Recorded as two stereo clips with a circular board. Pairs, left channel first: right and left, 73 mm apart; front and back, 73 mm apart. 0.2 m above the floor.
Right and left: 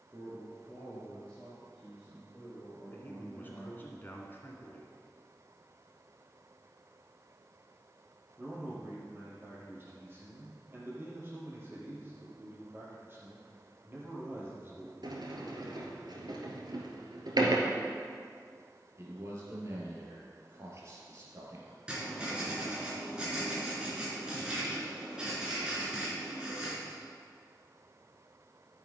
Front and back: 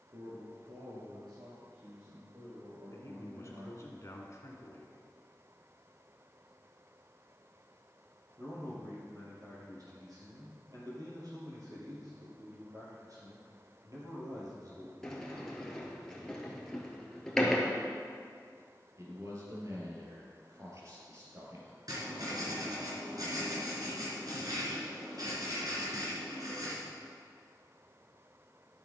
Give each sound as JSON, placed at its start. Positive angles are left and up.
{"t": 0.1, "sound": "a man speaking", "azimuth_deg": 165, "distance_m": 2.5}
{"t": 2.9, "sound": "a man speaking", "azimuth_deg": -35, "distance_m": 2.0}
{"t": 8.4, "sound": "a man speaking", "azimuth_deg": 145, "distance_m": 4.5}
{"t": 15.0, "sound": "a sliding door", "azimuth_deg": 80, "distance_m": 1.8}
{"t": 19.0, "sound": "a man speaking", "azimuth_deg": 135, "distance_m": 3.5}
{"t": 21.9, "sound": "writing", "azimuth_deg": 165, "distance_m": 3.5}